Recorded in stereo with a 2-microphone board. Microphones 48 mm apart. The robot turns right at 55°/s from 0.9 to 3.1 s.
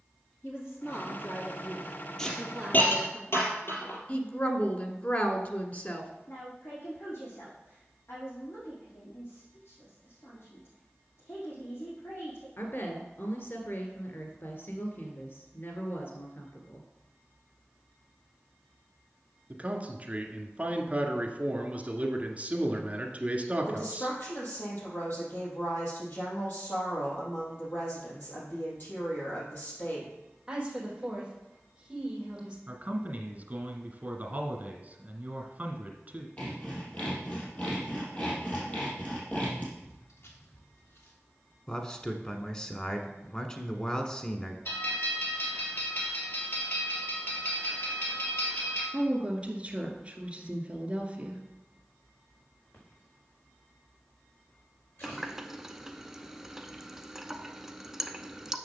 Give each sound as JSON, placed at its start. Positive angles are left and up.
{"t": 0.4, "sound": "a woman speaking", "azimuth_deg": 95, "distance_m": 2.5}
{"t": 2.2, "sound": "a hiss", "side_deg": 15, "distance_m": 3.5}
{"t": 4.1, "sound": "a woman speaking", "side_deg": 35, "distance_m": 1.4}
{"t": 6.3, "sound": "a woman speaking", "side_deg": 55, "distance_m": 5.0}
{"t": 12.6, "sound": "a woman speaking", "side_deg": 55, "distance_m": 1.7}
{"t": 19.5, "sound": "a man speaking", "side_deg": -30, "distance_m": 1.5}
{"t": 23.7, "sound": "a woman speaking", "side_deg": 45, "distance_m": 4.5}
{"t": 30.5, "sound": "a woman speaking", "side_deg": -15, "distance_m": 4.5}
{"t": 32.7, "sound": "a man speaking", "side_deg": -35, "distance_m": 1.7}
{"t": 36.4, "sound": "sawing", "side_deg": 35, "distance_m": 4.0}
{"t": 39.8, "sound": "footsteps", "side_deg": 90, "distance_m": 3.0}
{"t": 41.7, "sound": "a man speaking", "side_deg": 15, "distance_m": 1.1}
{"t": 44.6, "sound": "a bell", "side_deg": 60, "distance_m": 3.0}
{"t": 48.9, "sound": "a woman speaking", "side_deg": -25, "distance_m": 1.9}
{"t": 52.7, "sound": "a splash", "side_deg": 60, "distance_m": 5.0}
{"t": 55.0, "sound": "a running tap", "side_deg": -10, "distance_m": 0.8}